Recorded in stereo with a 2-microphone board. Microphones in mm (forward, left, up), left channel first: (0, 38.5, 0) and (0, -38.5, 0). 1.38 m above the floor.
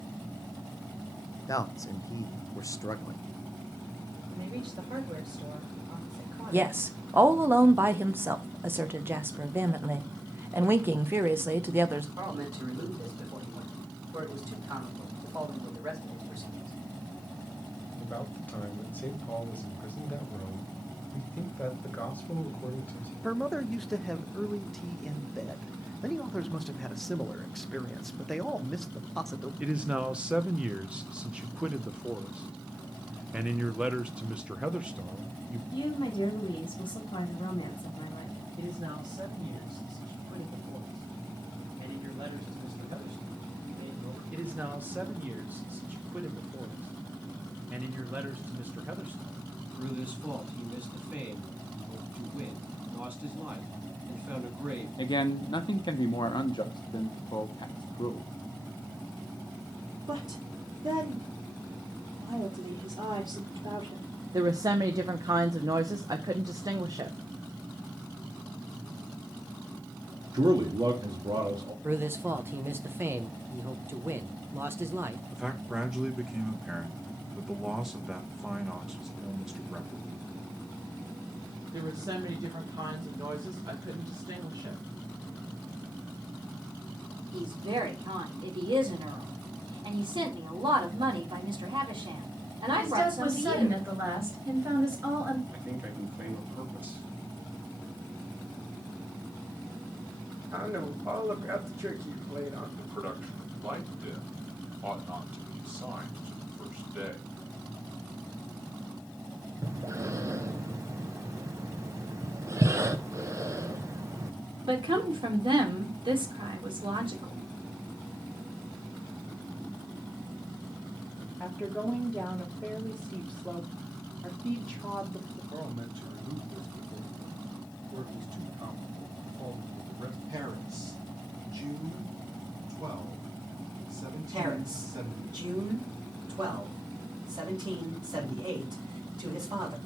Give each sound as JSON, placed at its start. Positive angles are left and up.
{"t": 1.5, "sound": "a man speaking", "side_deg": 40, "distance_m": 0.5}
{"t": 4.3, "sound": "a woman speaking", "side_deg": -60, "distance_m": 4.0}
{"t": 6.5, "sound": "a woman speaking", "side_deg": -25, "distance_m": 0.7}
{"t": 12.2, "sound": "a man speaking", "side_deg": -40, "distance_m": 4.0}
{"t": 17.9, "sound": "a man speaking", "side_deg": 20, "distance_m": 1.2}
{"t": 23.2, "sound": "a man speaking", "side_deg": 5, "distance_m": 0.6}
{"t": 29.6, "sound": "a man speaking", "side_deg": -10, "distance_m": 0.6}
{"t": 35.7, "sound": "a woman speaking", "side_deg": 85, "distance_m": 1.6}
{"t": 38.6, "sound": "a man speaking", "side_deg": -55, "distance_m": 3.0}
{"t": 44.3, "sound": "a man speaking", "side_deg": -20, "distance_m": 1.0}
{"t": 49.8, "sound": "a man speaking", "side_deg": -20, "distance_m": 2.5}
{"t": 55.0, "sound": "a man speaking", "side_deg": 65, "distance_m": 0.8}
{"t": 60.1, "sound": "a woman speaking", "side_deg": -70, "distance_m": 4.0}
{"t": 64.3, "sound": "a woman speaking", "side_deg": -50, "distance_m": 0.6}
{"t": 70.3, "sound": "a man speaking", "side_deg": -60, "distance_m": 1.0}
{"t": 71.8, "sound": "a man speaking", "side_deg": -30, "distance_m": 0.8}
{"t": 75.3, "sound": "a man speaking", "side_deg": -5, "distance_m": 0.8}
{"t": 81.7, "sound": "a woman speaking", "side_deg": -45, "distance_m": 1.6}
{"t": 87.3, "sound": "a woman speaking", "side_deg": -75, "distance_m": 2.0}
{"t": 92.8, "sound": "a woman speaking", "side_deg": -35, "distance_m": 4.5}
{"t": 95.5, "sound": "a man speaking", "side_deg": -25, "distance_m": 3.0}
{"t": 100.5, "sound": "a man speaking", "side_deg": -30, "distance_m": 1.8}
{"t": 102.8, "sound": "a man speaking", "side_deg": -20, "distance_m": 2.0}
{"t": 109.6, "sound": "breathing", "side_deg": -35, "distance_m": 0.6}
{"t": 114.6, "sound": "a woman speaking", "side_deg": -75, "distance_m": 2.0}
{"t": 121.4, "sound": "a woman speaking", "side_deg": -5, "distance_m": 1.2}
{"t": 125.5, "sound": "a man speaking", "side_deg": -70, "distance_m": 3.5}
{"t": 130.3, "sound": "a man speaking", "side_deg": -45, "distance_m": 2.5}
{"t": 134.3, "sound": "a man speaking", "side_deg": -65, "distance_m": 3.5}